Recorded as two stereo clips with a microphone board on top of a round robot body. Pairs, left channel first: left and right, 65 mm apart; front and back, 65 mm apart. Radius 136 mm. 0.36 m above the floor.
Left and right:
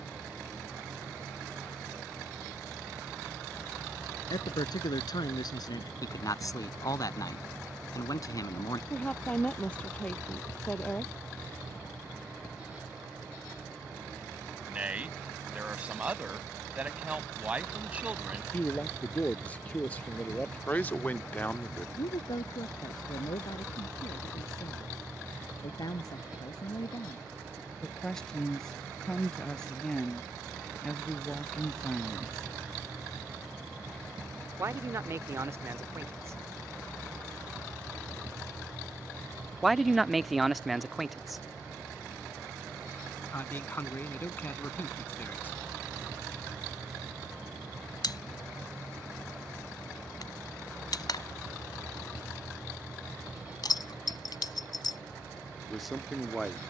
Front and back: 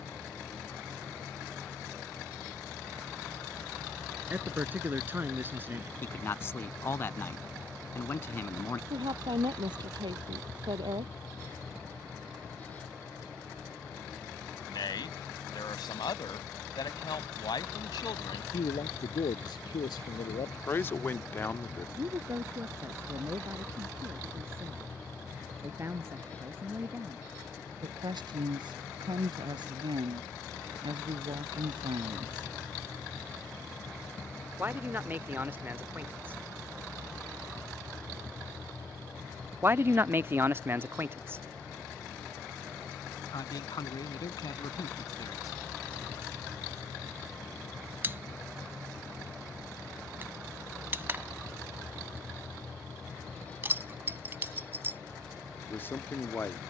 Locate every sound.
4.3 s a man speaking: 110° left; by 5.9 s 120° left
6.0 s a man speaking: 55° left
8.9 s a woman speaking: 165° left
14.7 s a man speaking: 20° right
18.5 s a man speaking: 20° left
20.7 s a man speaking: 40° left
22.0 s a woman speaking: 120° left
27.8 s a woman speaking: 175° left
34.6 s a man speaking: 125° right
39.6 s a man speaking: 175° right
43.3 s a man speaking: 30° left
48.0 s a pop: 120° left
55.7 s a man speaking: straight ahead